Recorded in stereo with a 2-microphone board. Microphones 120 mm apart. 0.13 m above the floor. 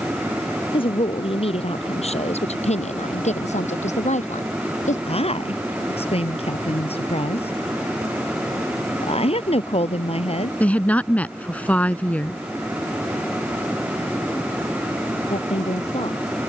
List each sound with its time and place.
0.7 s a woman speaking: 45° left (ahead or behind); by 5.0 s 75° left (ahead or behind)
5.1 s a woman speaking: 55° left (ahead or behind)
10.6 s a woman speaking: 10° left (ahead or behind)
15.3 s a woman speaking: 60° left (ahead or behind)